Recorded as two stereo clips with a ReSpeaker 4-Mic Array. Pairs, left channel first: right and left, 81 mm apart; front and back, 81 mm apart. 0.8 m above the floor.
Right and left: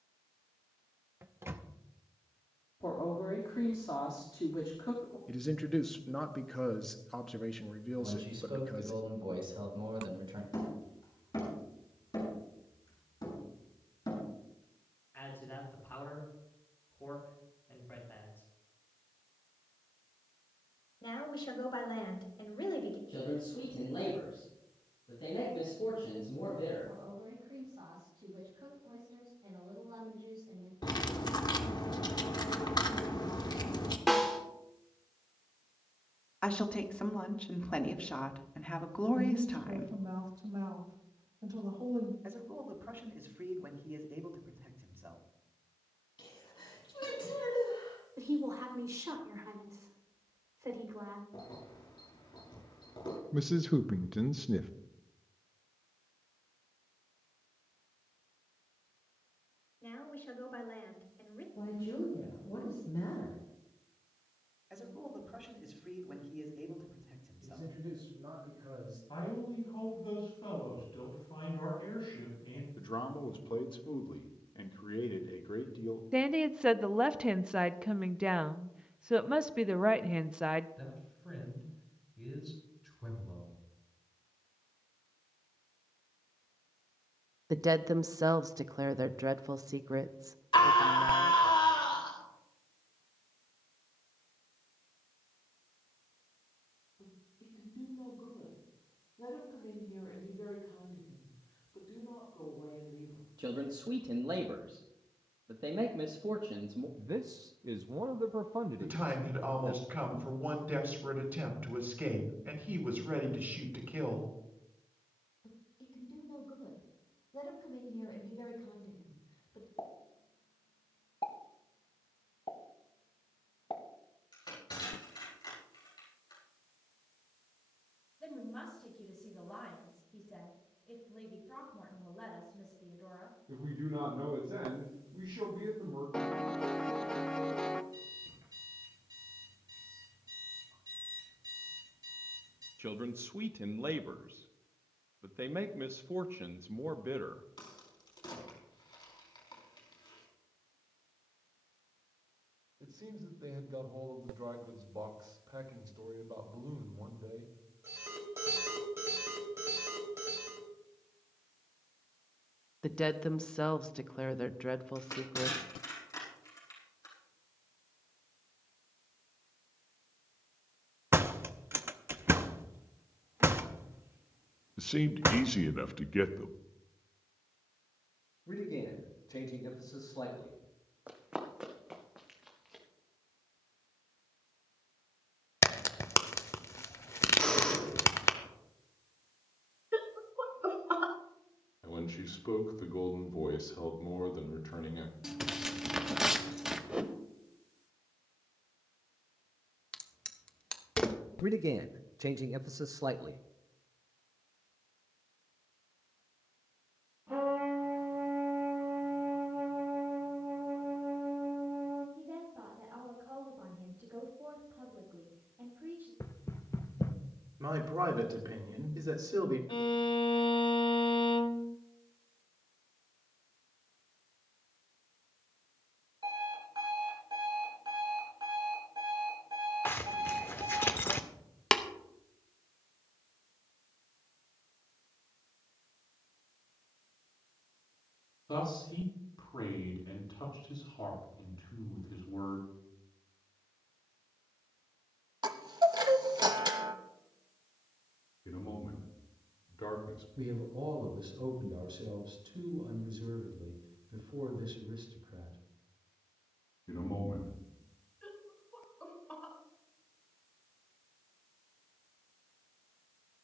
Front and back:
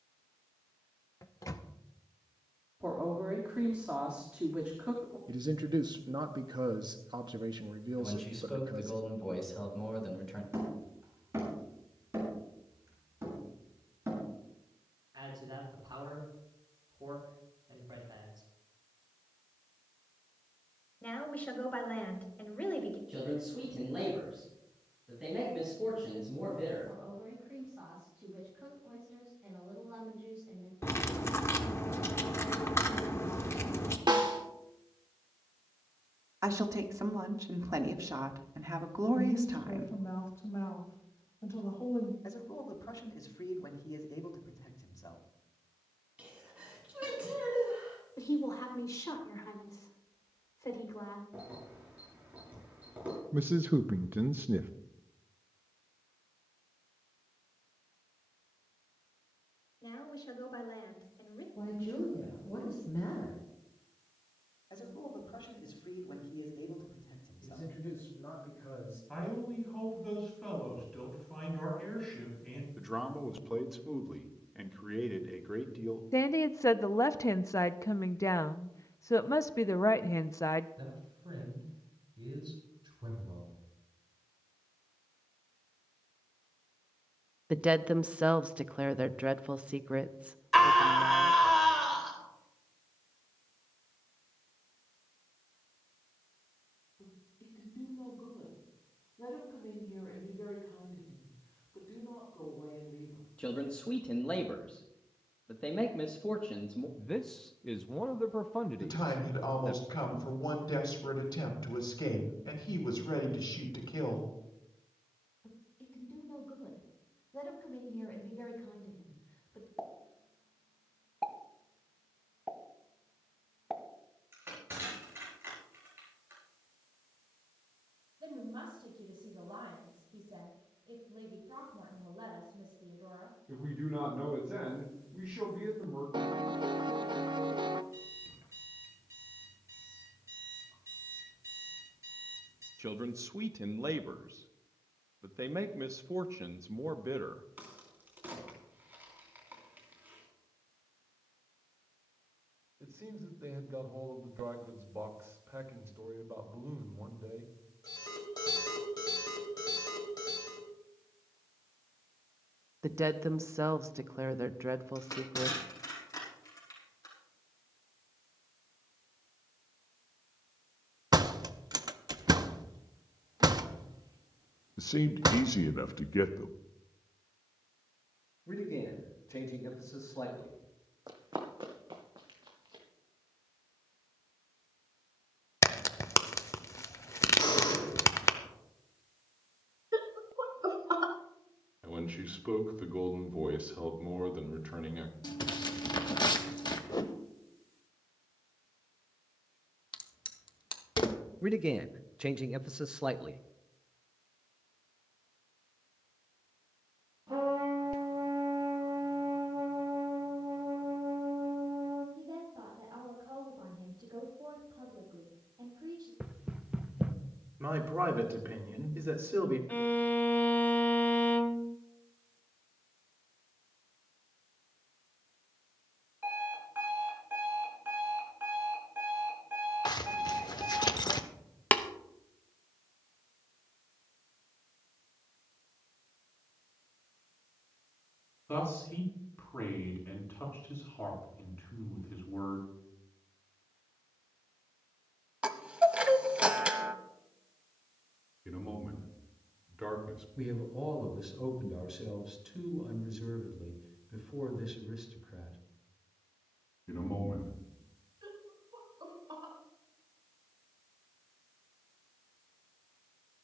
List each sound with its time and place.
1.2 s a microwave: 35° left, 0.8 m
2.8 s a woman speaking: 115° right, 1.7 m
5.3 s a man speaking: 175° right, 0.7 m
8.0 s a man speaking: 85° left, 4 m
10.5 s hammering: 125° right, 7 m
15.1 s a man speaking: 155° right, 7 m
21.0 s a woman speaking: 70° right, 4 m
23.1 s a man speaking: 100° right, 8 m
26.8 s a woman speaking: 110° left, 7 m
30.8 s cutlery clinking: 55° right, 1.0 m
34.1 s a snare drum: 175° right, 2.5 m
36.4 s a woman speaking: 160° right, 1.3 m
39.1 s a woman speaking: 55° left, 5.5 m
42.2 s a man speaking: 30° left, 2.5 m
46.2 s a sneeze: 105° right, 8.5 m
48.2 s a woman speaking: 45° left, 3 m
51.3 s keys jangling: 110° right, 8.5 m
53.3 s a man speaking: 175° left, 0.5 m
59.8 s a woman speaking: 25° right, 3 m
61.5 s a woman speaking: 60° right, 4 m
64.7 s a man speaking: 5° left, 4.5 m
67.4 s a man speaking: 60° left, 7.5 m
69.1 s a man speaking: 85° right, 8 m
72.8 s a man speaking: 95° right, 1.5 m
76.1 s a woman speaking: 15° left, 0.5 m
80.8 s a man speaking: straight behind, 6.5 m
87.5 s a woman speaking: 110° left, 0.6 m
90.5 s a scream: 90° right, 3.5 m
97.0 s a woman speaking: 55° right, 7 m
103.4 s a man speaking: 70° left, 1.1 m
107.0 s a man speaking: 80° left, 0.5 m
108.8 s a man speaking: 25° left, 4 m
115.4 s a woman speaking: 70° right, 6.5 m
119.8 s a pop: 95° right, 1.5 m
124.3 s crushing: 120° right, 8.5 m
128.2 s a woman speaking: 170° right, 5 m
133.5 s a man speaking: 105° left, 6 m
136.1 s a piano: 170° right, 0.6 m
137.9 s an alarm clock: 125° left, 8 m
142.8 s a man speaking: 145° left, 0.7 m
147.6 s a crack: 115° right, 4 m
152.8 s a man speaking: 125° left, 2.5 m
157.8 s an alarm: 35° left, 3 m
162.8 s a woman speaking: 160° right, 0.6 m
164.9 s crushing: 45° right, 5 m
171.1 s a door slam: 150° left, 0.6 m
174.8 s a man speaking: 5° right, 0.7 m
178.5 s a man speaking: 50° right, 6 m
181.1 s running footsteps: 165° left, 1.8 m; by 182.8 s straight behind, 4 m
185.6 s a crack: 40° right, 0.6 m
187.4 s breathing: 10° right, 2.5 m
189.9 s laughter: 150° left, 3 m
191.8 s a man speaking: 110° right, 2 m
195.2 s tearing paper: 5° left, 1.1 m
196.9 s a whoosh: 15° left, 0.8 m
199.9 s a crack: 10° right, 0.9 m
201.4 s a man speaking: 105° left, 0.5 m
207.3 s a trumpet: 155° left, 3.5 m
212.2 s a woman speaking: 145° left, 5 m
216.2 s knocking: 110° right, 0.7 m
217.6 s a man speaking: 125° left, 2 m
219.7 s a violin: 70° right, 0.6 m
226.2 s an alarm clock: 115° left, 6 m
229.8 s a zipper: 25° right, 0.8 m
231.7 s tapping: 20° right, 0.7 m
238.5 s a man speaking: 65° right, 8.5 m
245.4 s a chime: 105° left, 1.1 m
248.4 s a man speaking: 100° right, 2.5 m
250.4 s a man speaking: 95° left, 4 m
256.9 s a man speaking: 60° right, 7 m
258.2 s laughter: 160° right, 4.5 m